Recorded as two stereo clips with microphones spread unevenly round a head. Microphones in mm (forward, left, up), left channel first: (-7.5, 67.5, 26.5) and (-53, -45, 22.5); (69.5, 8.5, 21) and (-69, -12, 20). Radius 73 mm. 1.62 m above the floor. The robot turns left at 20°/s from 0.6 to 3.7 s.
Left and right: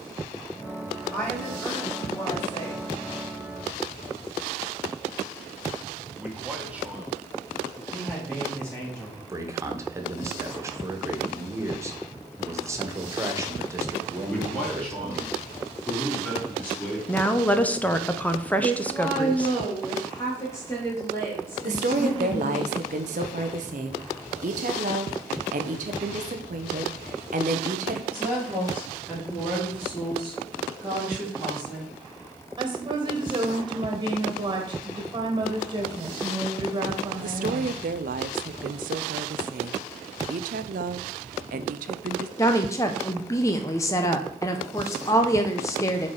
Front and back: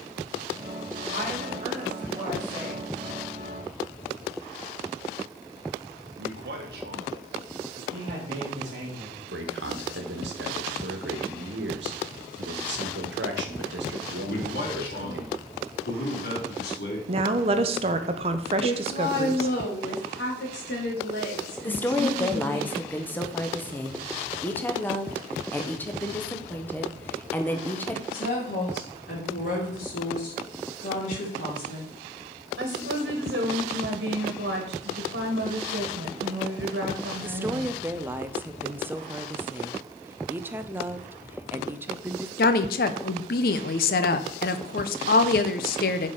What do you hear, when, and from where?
1.1 s a woman speaking: 150° left, 4 m; by 2.9 s 115° left, 4 m
6.2 s a man speaking: 170° left, 1.3 m
7.9 s a man speaking: 145° left, 2 m
9.2 s a man speaking: straight behind, 1.5 m
14.2 s a man speaking: 10° right, 4 m
17.1 s a woman speaking: 145° left, 0.7 m
18.6 s a woman speaking: 5° right, 3 m
21.6 s a woman speaking: 70° right, 1.0 m
28.1 s a woman speaking: 25° right, 3 m
32.6 s a woman speaking: 170° right, 1.5 m
37.2 s a woman speaking: 95° right, 0.5 m
42.4 s a woman speaking: straight ahead, 0.7 m